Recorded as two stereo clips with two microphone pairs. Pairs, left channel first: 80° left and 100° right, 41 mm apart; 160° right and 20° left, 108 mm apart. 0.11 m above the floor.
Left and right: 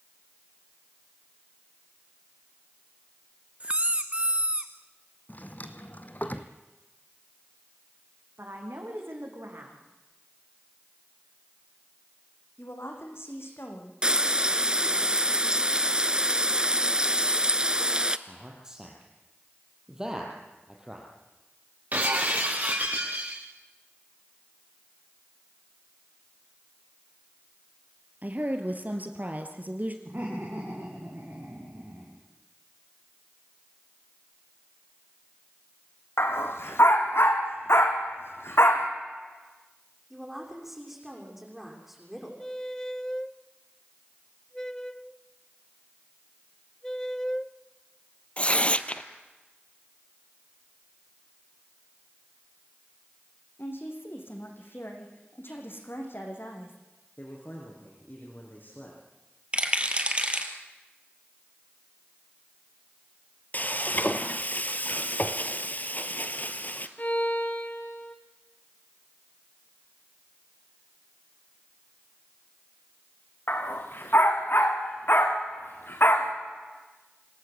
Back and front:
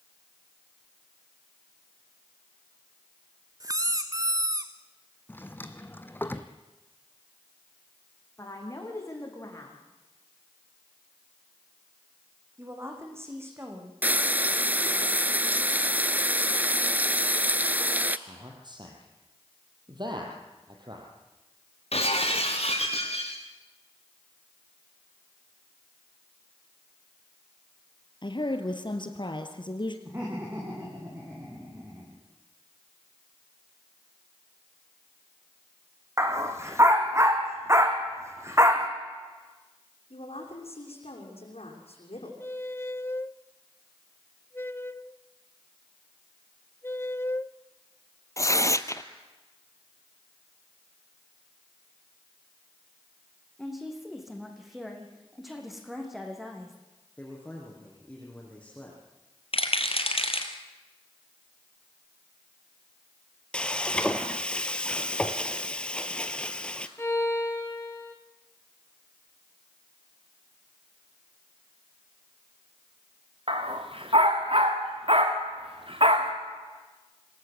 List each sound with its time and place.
3.6 s a squeak: 40° right, 1.1 m
5.3 s a drawer: 125° left, 1.6 m
8.4 s a woman speaking: 105° right, 7 m
12.6 s a woman speaking: 85° left, 5.5 m
14.0 s frying: 45° right, 0.7 m
18.3 s a man speaking: 25° right, 4 m
21.9 s breaking glass: 145° right, 5.5 m
28.2 s a woman speaking: 135° right, 2 m
30.1 s laughter: 50° right, 7.5 m
36.2 s a dog barking: 80° left, 2.5 m
40.1 s a woman speaking: straight behind, 6 m
42.4 s a squeak: 150° left, 0.5 m
48.4 s tearing paper: 140° left, 0.8 m
53.6 s a woman speaking: 105° left, 5 m
57.2 s a man speaking: 120° left, 5.5 m
59.5 s a rattle: 155° right, 2.5 m
63.5 s frying: 120° left, 1.4 m
67.0 s a violin: 130° left, 3 m
73.5 s a dog barking: 50° left, 3.5 m